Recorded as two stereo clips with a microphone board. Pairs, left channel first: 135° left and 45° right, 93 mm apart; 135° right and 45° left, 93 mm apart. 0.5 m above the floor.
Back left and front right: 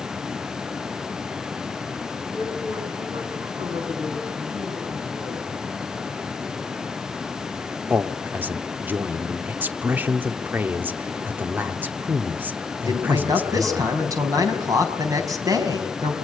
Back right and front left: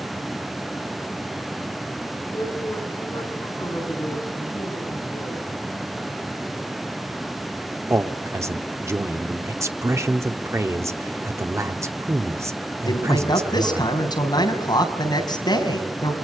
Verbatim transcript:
All present joined in expressions of praise at the lad's coolness and Didn't wake up this time until nine o'clock the next day. He'll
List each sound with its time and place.
2.3 s a man speaking: 80° right, 5.5 m
7.9 s a man speaking: 15° left, 1.0 m
12.9 s a man speaking: 95° right, 4.5 m